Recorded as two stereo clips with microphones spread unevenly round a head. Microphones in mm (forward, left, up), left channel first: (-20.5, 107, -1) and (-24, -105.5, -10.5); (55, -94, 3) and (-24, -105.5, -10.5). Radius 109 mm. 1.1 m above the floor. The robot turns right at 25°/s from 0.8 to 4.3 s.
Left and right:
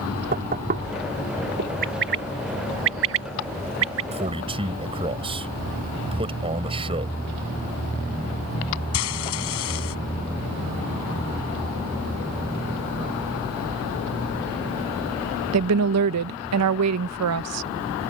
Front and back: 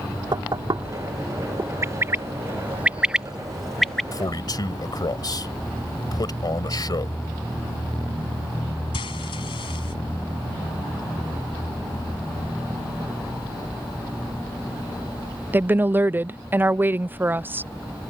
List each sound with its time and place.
0.3 s knocking: 140° right; by 1.7 s 115° right
1.8 s a bird: 130° right; by 4.0 s 75° right
4.1 s a man speaking: 25° right
8.9 s frying: 60° left
15.5 s a woman speaking: 105° right